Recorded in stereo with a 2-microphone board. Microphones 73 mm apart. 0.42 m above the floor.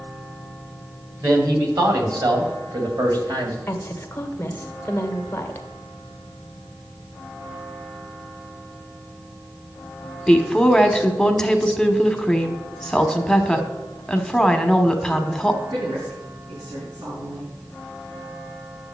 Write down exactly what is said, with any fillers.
Then he bethought himself for the first time. At six o'clock, miss, the man replied. Beat four eggs with one tablespoonful of cream, salt and pepper, and fry in an omelette pan with hot... Vigorous, he asserted solemnly.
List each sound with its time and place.
1.2 s a man speaking: 50° right (ahead or behind), 3 m; by 3.6 s 60° right (ahead or behind), 2.5 m
3.7 s a woman speaking: 25° left (ahead or behind), 1.7 m
10.3 s a woman speaking: 5° left (ahead or behind), 1.2 m
15.7 s a woman speaking: 80° right, 6 m